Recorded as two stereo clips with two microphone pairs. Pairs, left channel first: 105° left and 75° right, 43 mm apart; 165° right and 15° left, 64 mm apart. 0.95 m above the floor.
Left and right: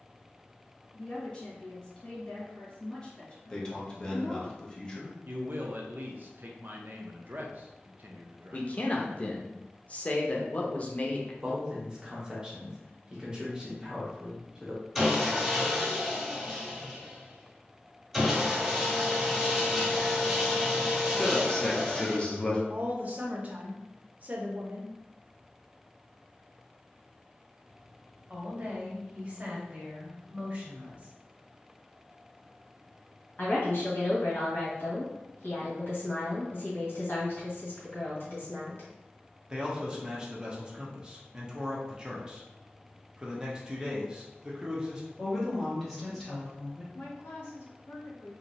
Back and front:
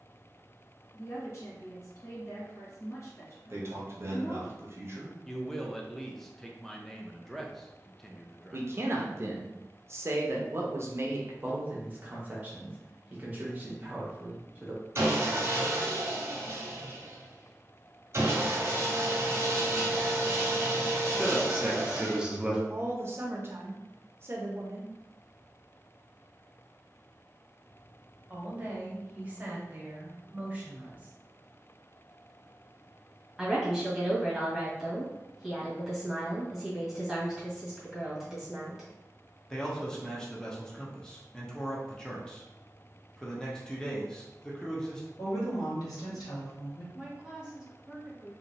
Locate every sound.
0.9 s a woman speaking: 170° left, 1.5 m
3.5 s a man speaking: 45° left, 0.9 m
5.2 s a man speaking: 85° right, 0.5 m
8.5 s a man speaking: 60° left, 0.6 m
11.4 s a man speaking: 15° right, 1.0 m
14.9 s sawing: 15° left, 0.9 m
21.2 s a man speaking: 80° left, 0.7 m
22.7 s a woman speaking: 25° right, 0.6 m
28.3 s a woman speaking: 35° right, 0.9 m
33.4 s a woman speaking: 105° left, 1.6 m
39.5 s a man speaking: 115° right, 0.7 m
45.2 s a woman speaking: 160° right, 1.5 m
46.9 s a woman speaking: 95° left, 1.3 m